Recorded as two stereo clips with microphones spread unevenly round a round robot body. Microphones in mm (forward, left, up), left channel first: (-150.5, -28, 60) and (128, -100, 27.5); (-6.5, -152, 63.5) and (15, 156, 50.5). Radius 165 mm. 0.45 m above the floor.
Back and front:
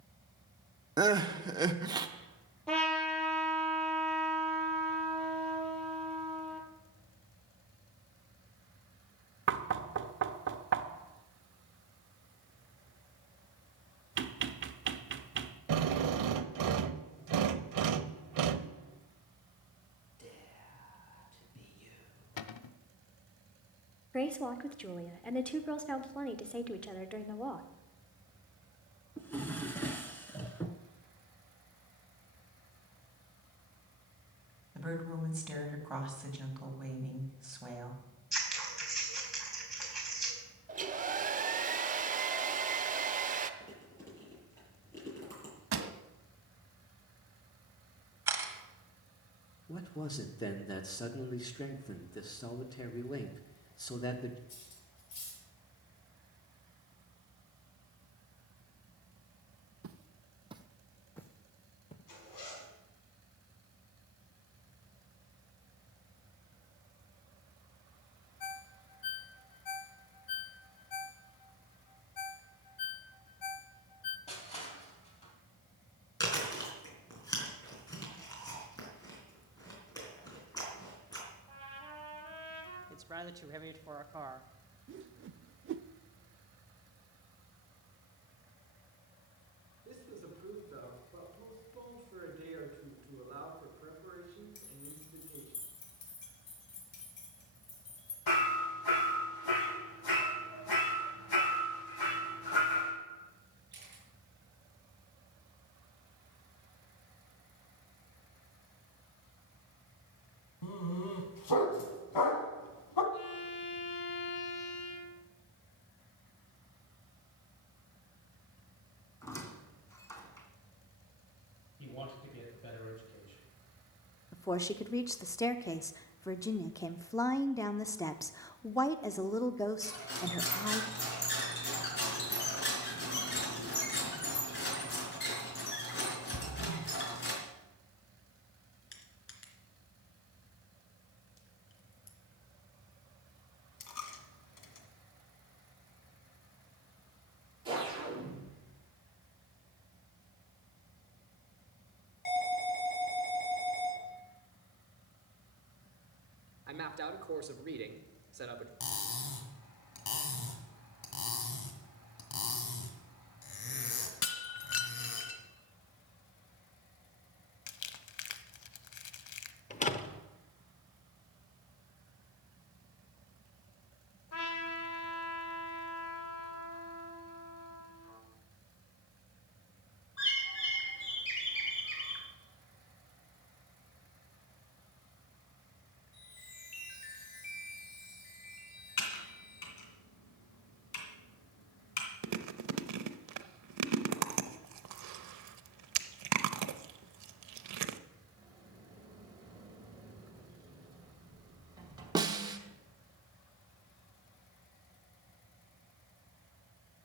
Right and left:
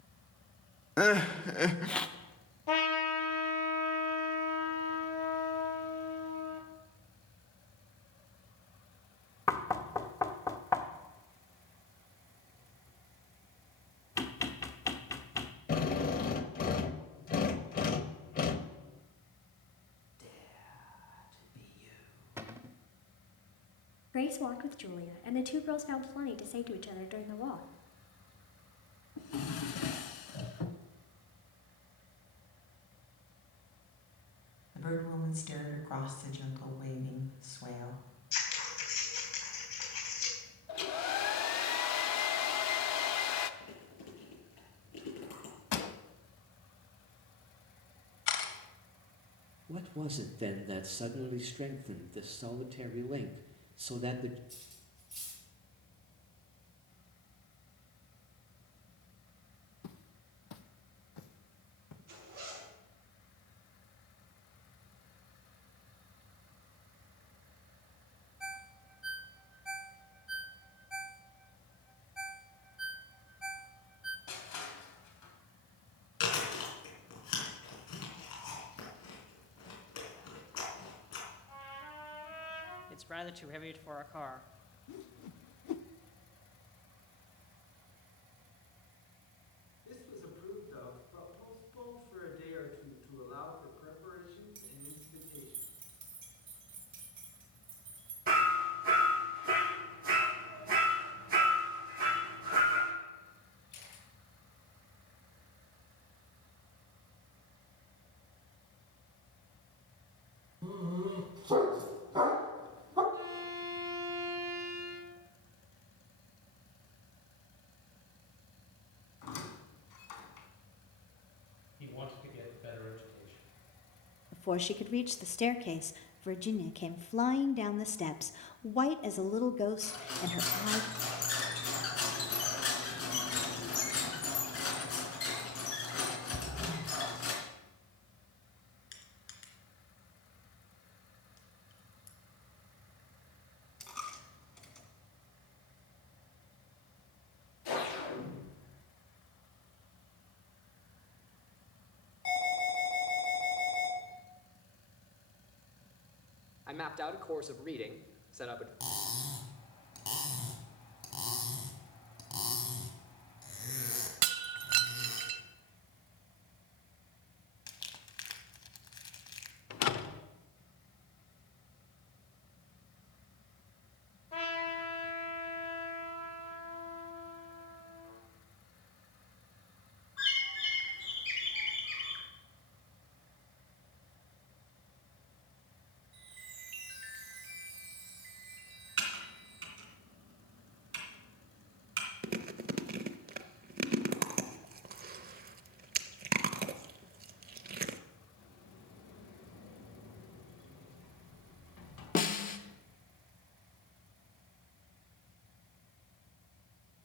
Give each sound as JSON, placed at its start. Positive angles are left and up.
{"t": 1.0, "sound": "crying", "azimuth_deg": -5, "distance_m": 0.8}
{"t": 2.7, "sound": "a trumpet", "azimuth_deg": -110, "distance_m": 2.5}
{"t": 9.5, "sound": "knocking", "azimuth_deg": -15, "distance_m": 1.0}
{"t": 15.7, "sound": "a drill", "azimuth_deg": -30, "distance_m": 0.8}
{"t": 20.2, "sound": "whispering", "azimuth_deg": -130, "distance_m": 6.0}
{"t": 22.4, "sound": "a cupboard door", "azimuth_deg": 165, "distance_m": 0.7}
{"t": 24.1, "sound": "a woman speaking", "azimuth_deg": -105, "distance_m": 1.3}
{"t": 29.2, "sound": "a drawer", "azimuth_deg": -110, "distance_m": 1.3}
{"t": 34.8, "sound": "a woman speaking", "azimuth_deg": -100, "distance_m": 4.0}
{"t": 38.3, "sound": "scissors", "azimuth_deg": -105, "distance_m": 4.0}
{"t": 40.7, "sound": "a hair dryer", "azimuth_deg": -70, "distance_m": 0.9}
{"t": 43.6, "sound": "chewing", "azimuth_deg": -115, "distance_m": 7.5}
{"t": 45.7, "sound": "a pop", "azimuth_deg": -60, "distance_m": 1.2}
{"t": 48.3, "sound": "a camera shutter", "azimuth_deg": -95, "distance_m": 2.0}
{"t": 49.7, "sound": "a man speaking", "azimuth_deg": 95, "distance_m": 1.1}
{"t": 54.5, "sound": "cutlery clinking", "azimuth_deg": 175, "distance_m": 6.0}
{"t": 59.8, "sound": "footsteps", "azimuth_deg": -55, "distance_m": 1.0}
{"t": 62.1, "sound": "a zipper", "azimuth_deg": 145, "distance_m": 5.5}
{"t": 68.4, "sound": "a ringtone", "azimuth_deg": 175, "distance_m": 0.9}
{"t": 74.3, "sound": "crushing", "azimuth_deg": -125, "distance_m": 3.5}
{"t": 76.2, "sound": "chewing", "azimuth_deg": -115, "distance_m": 4.5}
{"t": 81.5, "sound": "a trumpet", "azimuth_deg": -85, "distance_m": 8.0}
{"t": 82.9, "sound": "a man speaking", "azimuth_deg": 0, "distance_m": 0.8}
{"t": 84.9, "sound": "a whoosh", "azimuth_deg": -60, "distance_m": 0.6}
{"t": 89.8, "sound": "a man speaking", "azimuth_deg": -80, "distance_m": 5.5}
{"t": 94.5, "sound": "keys jangling", "azimuth_deg": 140, "distance_m": 5.0}
{"t": 98.3, "sound": "hammering", "azimuth_deg": 150, "distance_m": 5.5}
{"t": 103.7, "sound": "a camera shutter", "azimuth_deg": -70, "distance_m": 7.5}
{"t": 110.6, "sound": "a dog barking", "azimuth_deg": 165, "distance_m": 2.0}
{"t": 113.1, "sound": "a violin", "azimuth_deg": 160, "distance_m": 2.0}
{"t": 119.2, "sound": "a squeak", "azimuth_deg": -115, "distance_m": 2.0}
{"t": 121.8, "sound": "a man speaking", "azimuth_deg": -120, "distance_m": 8.5}
{"t": 124.3, "sound": "a woman speaking", "azimuth_deg": -115, "distance_m": 0.7}
{"t": 129.8, "sound": "cutlery clinking", "azimuth_deg": -140, "distance_m": 4.0}
{"t": 136.3, "sound": "a splash", "azimuth_deg": -165, "distance_m": 2.0}
{"t": 138.9, "sound": "crushing", "azimuth_deg": -150, "distance_m": 2.5}
{"t": 143.8, "sound": "a dropped coin", "azimuth_deg": 180, "distance_m": 1.8}
{"t": 147.7, "sound": "a whoosh", "azimuth_deg": -90, "distance_m": 7.0}
{"t": 152.2, "sound": "an alarm", "azimuth_deg": -135, "distance_m": 6.5}
{"t": 156.7, "sound": "a man speaking", "azimuth_deg": 5, "distance_m": 1.3}
{"t": 158.8, "sound": "cutlery clinking", "azimuth_deg": -170, "distance_m": 2.0}
{"t": 164.2, "sound": "breaking glass", "azimuth_deg": 110, "distance_m": 0.8}
{"t": 167.7, "sound": "crumpling", "azimuth_deg": -170, "distance_m": 0.8}
{"t": 169.7, "sound": "a door slam", "azimuth_deg": -125, "distance_m": 1.0}
{"t": 174.3, "sound": "a trumpet", "azimuth_deg": -165, "distance_m": 2.5}
{"t": 180.2, "sound": "a bird", "azimuth_deg": -145, "distance_m": 3.5}
{"t": 186.1, "sound": "a chime", "azimuth_deg": 100, "distance_m": 4.0}
{"t": 189.0, "sound": "typing on a keyboard", "azimuth_deg": 140, "distance_m": 2.5}
{"t": 192.2, "sound": "chewing", "azimuth_deg": 25, "distance_m": 0.6}
{"t": 198.4, "sound": "a sliding door", "azimuth_deg": -90, "distance_m": 2.5}
{"t": 202.2, "sound": "a snare drum", "azimuth_deg": -60, "distance_m": 1.1}